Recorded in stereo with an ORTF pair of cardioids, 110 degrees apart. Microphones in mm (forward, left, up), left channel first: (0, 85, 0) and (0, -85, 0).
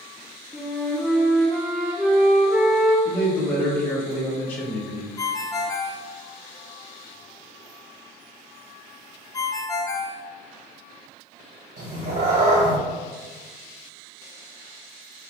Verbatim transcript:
Lay the letter carefully on the chimney piece.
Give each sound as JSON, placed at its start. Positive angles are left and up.
{"t": 0.5, "sound": "a flute", "azimuth_deg": 0, "distance_m": 0.8}
{"t": 3.0, "sound": "a man speaking", "azimuth_deg": 15, "distance_m": 1.0}
{"t": 5.2, "sound": "a ringtone", "azimuth_deg": 20, "distance_m": 0.6}
{"t": 11.8, "sound": "a cat meowing", "azimuth_deg": -70, "distance_m": 1.8}